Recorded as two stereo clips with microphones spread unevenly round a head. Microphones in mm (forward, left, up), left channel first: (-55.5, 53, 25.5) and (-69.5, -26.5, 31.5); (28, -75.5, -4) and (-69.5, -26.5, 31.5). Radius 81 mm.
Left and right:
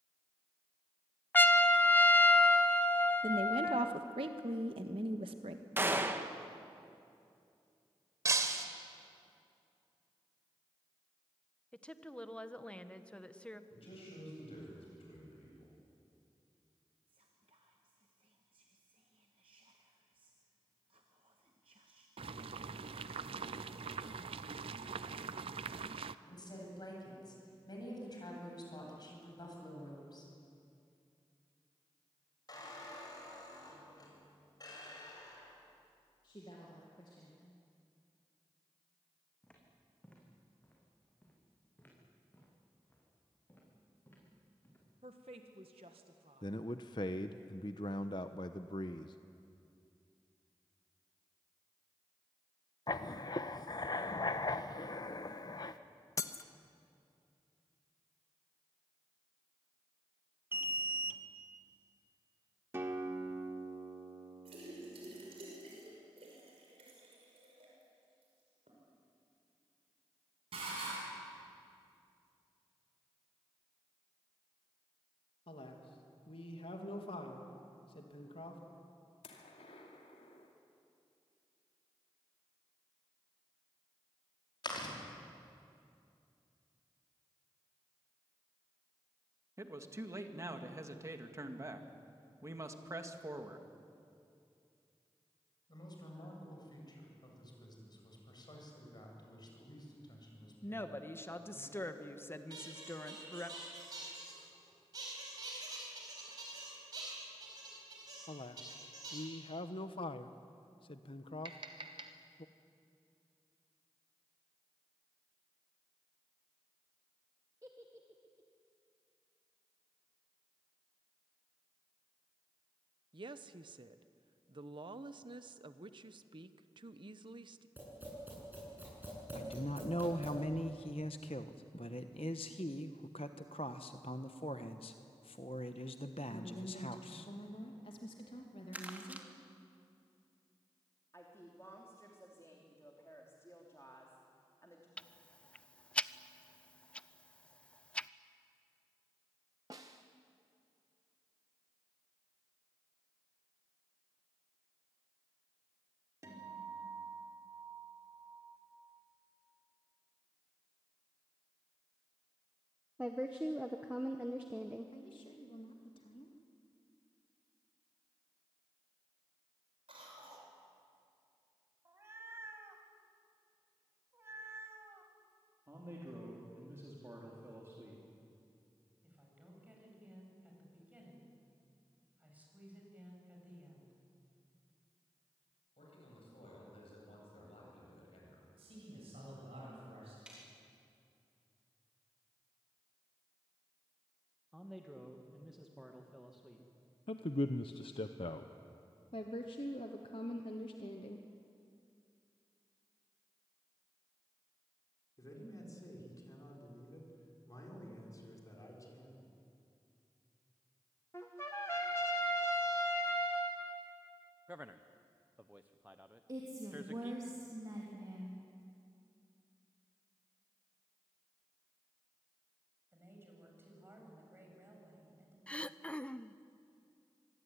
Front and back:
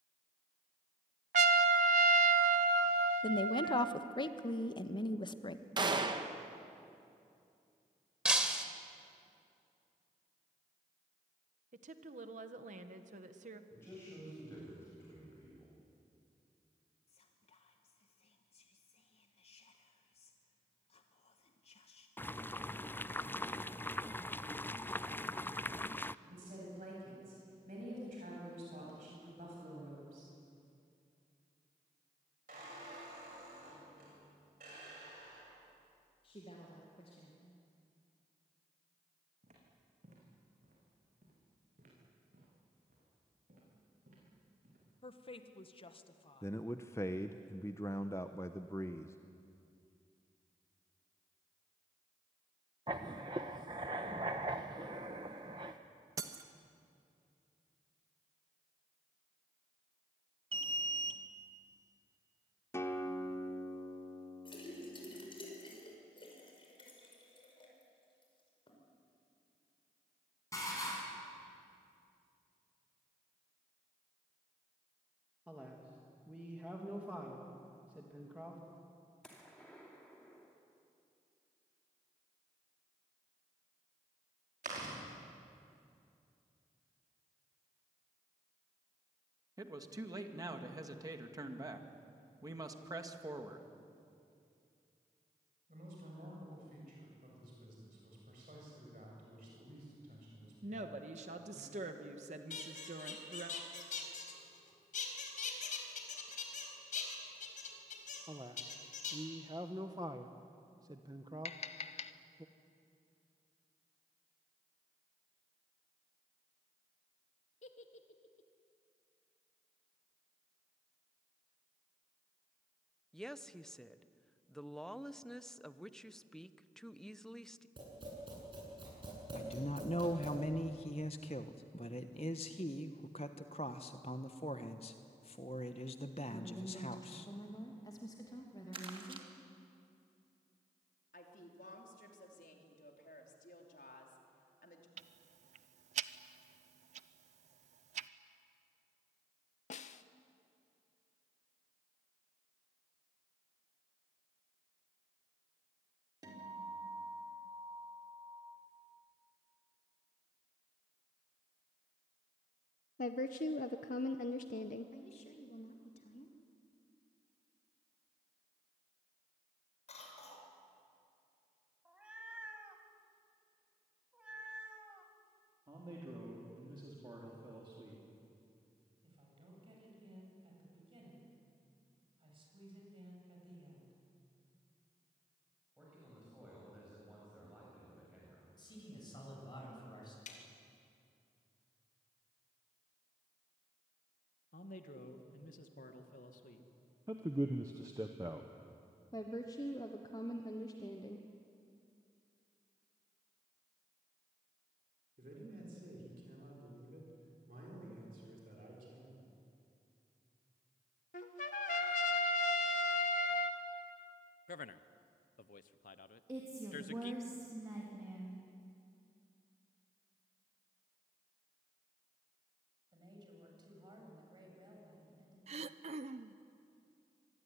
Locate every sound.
1.3 s a trumpet: 150° left, 1.4 m
3.2 s a woman speaking: 80° right, 1.3 m
5.8 s a gunshot: 165° right, 1.8 m
8.2 s breaking glass: 140° right, 2.5 m
11.7 s a woman speaking: 155° left, 1.6 m
13.7 s a man speaking: 55° left, 9.5 m
17.1 s whispering: 60° right, 1.3 m
22.2 s boiling: 95° right, 0.7 m
26.2 s a woman speaking: 115° left, 8.5 m
32.5 s a squeak: 120° left, 7 m
36.2 s a woman speaking: 30° left, 2 m
39.4 s footsteps: 160° left, 6 m; by 44.8 s 145° left, 12.5 m
45.0 s a woman speaking: 65° right, 1.6 m
46.4 s a man speaking: 60° left, 0.7 m
52.9 s writing: 115° left, 1.0 m
56.2 s breaking glass: 120° left, 1.1 m
60.5 s an alarm: 165° right, 1.7 m
62.7 s a guitar: 105° right, 1.4 m
64.5 s a splash: 75° right, 6 m
70.5 s dishes clattering: 90° right, 9.5 m
75.5 s a man speaking: 70° left, 3 m
79.2 s a gunshot: 65° left, 2.5 m
84.6 s chewing: 105° left, 5 m
89.6 s a man speaking: 150° right, 2 m
95.7 s a man speaking: 115° left, 7.5 m
100.6 s a woman speaking: 140° left, 1.5 m
102.5 s a squeak: 35° right, 4 m
108.3 s a man speaking: 90° left, 1.3 m
111.5 s tapping: 55° right, 1.0 m
117.6 s a giggle: 30° right, 1.7 m
123.1 s a woman speaking: 115° right, 1.0 m
127.8 s tapping: 165° right, 10 m
129.3 s a man speaking: 35° left, 1.1 m
136.3 s a woman speaking: 45° left, 3 m
138.7 s crumpling: 170° right, 3 m
141.1 s a woman speaking: 5° left, 3 m
145.0 s ticking: 160° left, 0.7 m
149.7 s a snare drum: 40° right, 0.9 m
156.2 s a guitar: 155° right, 5 m
163.0 s a woman speaking: 25° right, 0.8 m
164.9 s a woman speaking: 25° left, 2 m
169.9 s a cough: 50° right, 6.5 m
171.8 s a cat meowing: 145° right, 2.5 m
175.7 s a man speaking: 155° right, 4 m
179.0 s a woman speaking: 170° right, 10 m
185.8 s a man speaking: 70° left, 8.5 m
188.6 s a man speaking: 80° right, 8.5 m
190.3 s a snare drum: 15° right, 3.5 m
194.5 s a man speaking: 15° right, 1.8 m
197.1 s a man speaking: 90° left, 0.9 m
199.1 s a woman speaking: 40° left, 1.0 m
205.2 s a man speaking: 125° left, 6.5 m
211.1 s a trumpet: 5° left, 1.5 m
214.5 s a man speaking: 20° right, 0.8 m
216.3 s a woman speaking: 145° right, 3.5 m
222.9 s a woman speaking: 160° right, 8 m
225.5 s throat clearing: 155° left, 0.7 m